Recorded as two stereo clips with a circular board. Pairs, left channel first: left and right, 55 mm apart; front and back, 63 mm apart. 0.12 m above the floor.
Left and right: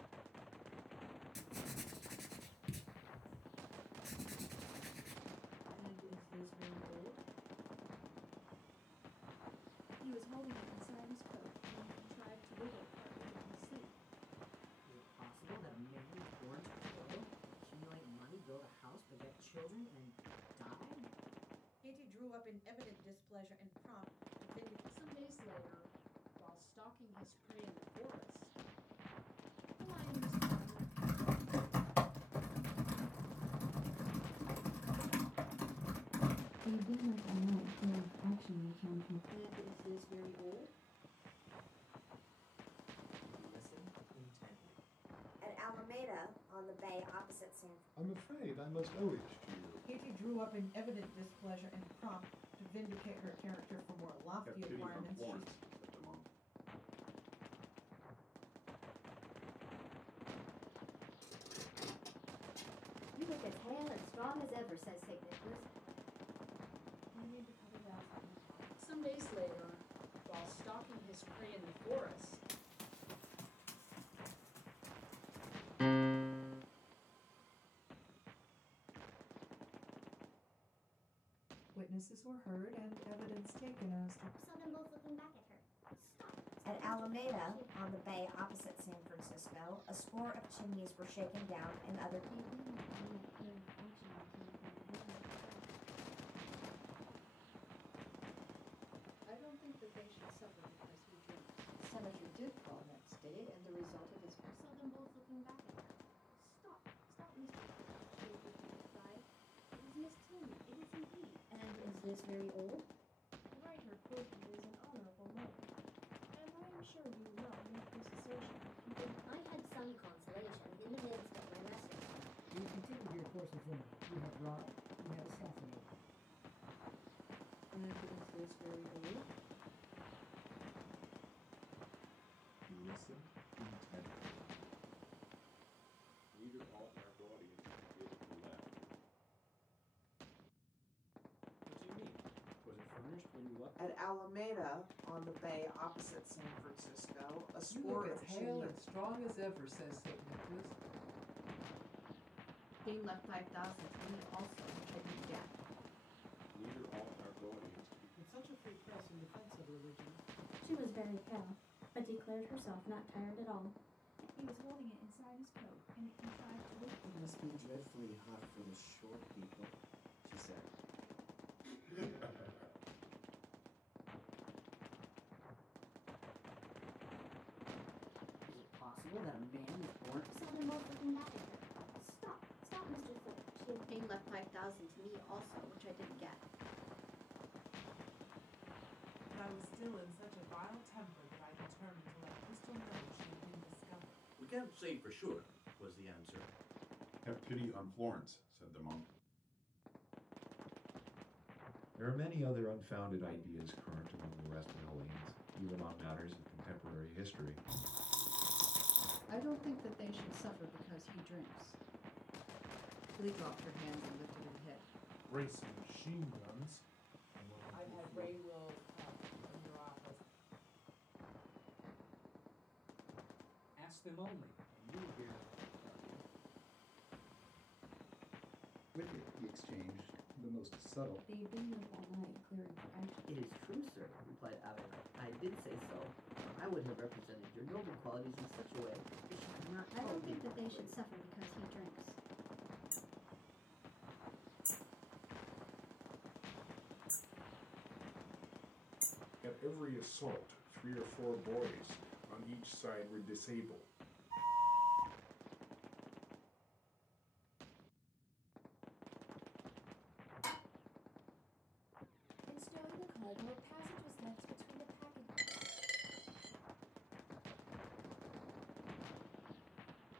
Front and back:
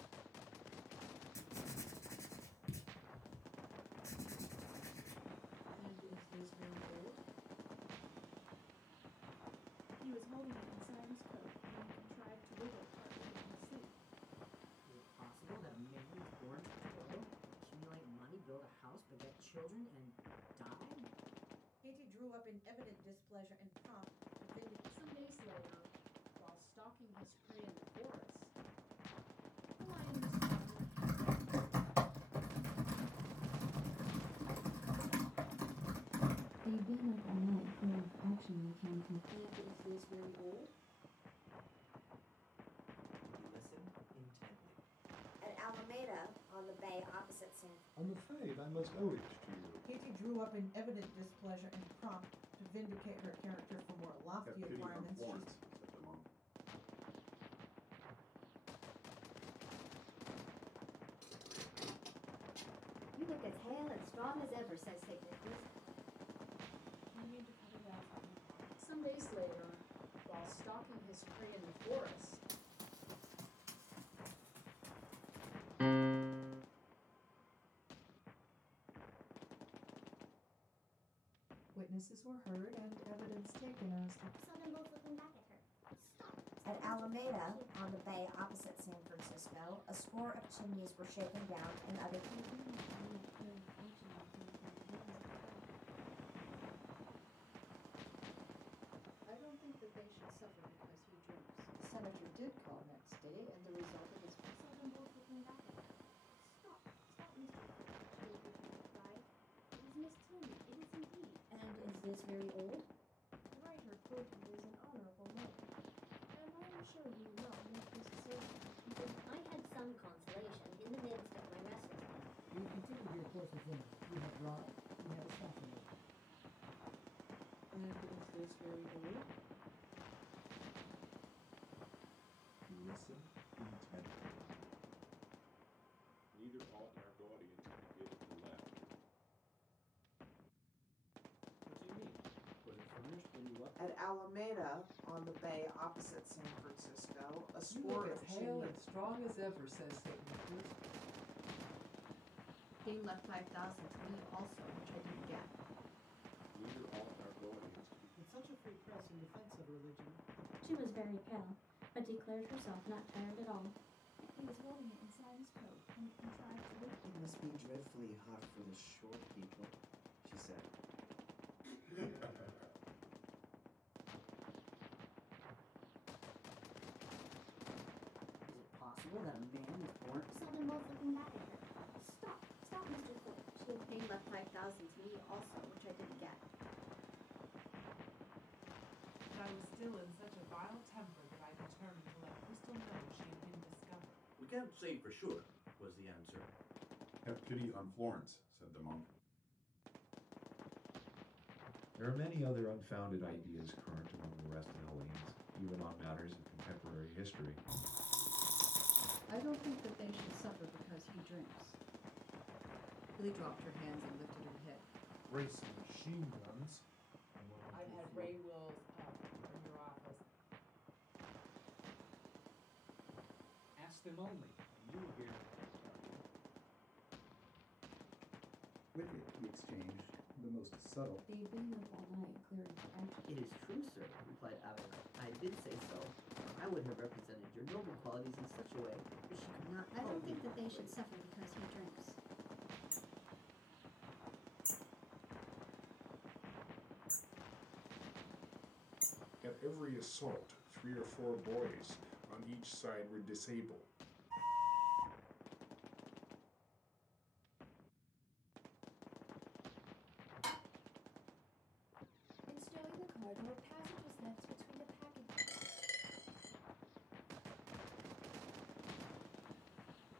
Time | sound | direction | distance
1.4 | writing | straight ahead | 0.7 m
5.7 | a woman speaking | 100° right | 1.2 m
10.0 | a woman speaking | 165° right | 1.3 m
14.8 | a man speaking | 130° left | 1.3 m
21.8 | a woman speaking | 170° right | 1.4 m
24.9 | a woman speaking | 150° left | 1.7 m
29.8 | typing on a keyboard | 140° left | 1.9 m
36.6 | a woman speaking | 160° left | 2.5 m
39.3 | a woman speaking | 150° left | 3 m
43.4 | a man speaking | 110° left | 2.5 m
45.4 | a woman speaking | 125° right | 1.5 m
48.0 | a man speaking | 155° left | 2 m
49.9 | a woman speaking | 145° left | 2.5 m
54.5 | a man speaking | 160° left | 1.6 m
61.2 | tape being pulled | 105° left | 2.5 m
63.1 | a woman speaking | 70° left | 1.7 m
67.1 | a woman speaking | 95° left | 2.5 m
68.8 | a woman speaking | 15° left | 1.5 m
72.5 | running footsteps | 170° right | 0.5 m
75.8 | a piano | 155° right | 0.6 m
81.8 | a woman speaking | 165° left | 2 m
84.4 | a woman speaking | 140° left | 1.8 m
86.7 | a woman speaking | 155° left | 2 m
92.3 | a woman speaking | 145° left | 2.5 m
99.2 | a woman speaking | 160° left | 1.8 m
101.8 | a woman speaking | 140° left | 2.5 m
104.5 | a woman speaking | 165° left | 1.4 m
111.5 | a woman speaking | 145° left | 1.9 m
113.5 | a woman speaking | 150° left | 2.5 m
119.3 | a woman speaking | 105° left | 2.5 m
122.5 | a man speaking | straight ahead | 2 m
127.7 | a woman speaking | 135° left | 2 m
132.7 | a man speaking | 155° left | 2.5 m
136.3 | a man speaking | 130° right | 1.3 m
141.7 | a man speaking | 165° right | 1.2 m
143.8 | a woman speaking | 35° left | 1.5 m
147.7 | a woman speaking | 165° left | 2 m
152.8 | a woman speaking | 70° left | 1.3 m
156.5 | a man speaking | 170° left | 1.6 m
158.2 | a man speaking | 145° left | 2 m
160.6 | a woman speaking | 65° left | 1.5 m
164.4 | a woman speaking | 155° left | 2.5 m
167.1 | a man speaking | 95° left | 2 m
171.6 | laughter | 40° left | 1.3 m
178.5 | a man speaking | 150° left | 2 m
180.3 | a woman speaking | 135° left | 2.5 m
183.9 | a woman speaking | 25° left | 1.2 m
189.3 | a woman speaking | 110° left | 2 m
194.4 | a man speaking | 5° left | 1.7 m
197.2 | a man speaking | 25° left | 1.8 m
202.0 | a man speaking | 45° right | 1.4 m
207.7 | a pop | 35° right | 0.7 m
209.3 | a woman speaking | 165° left | 1.5 m
213.2 | a woman speaking | 50° left | 1.1 m
215.3 | a man speaking | 130° left | 2.5 m
217.7 | a woman speaking | 95° left | 3 m
223.8 | a man speaking | 115° left | 2.5 m
228.9 | a man speaking | 15° right | 1.7 m
231.3 | a woman speaking | 145° left | 2 m
233.3 | a man speaking | 70° right | 1.1 m
239.9 | a woman speaking | 90° left | 1.1 m
242.9 | hammering | 120° right | 0.7 m
249.4 | a man speaking | 85° left | 1.3 m
254.3 | a flute | 100° left | 2.5 m
260.4 | dishes clattering | 95° left | 2.5 m
262.5 | a woman speaking | 110° left | 1.9 m
265.4 | a dropped coin | 25° right | 0.6 m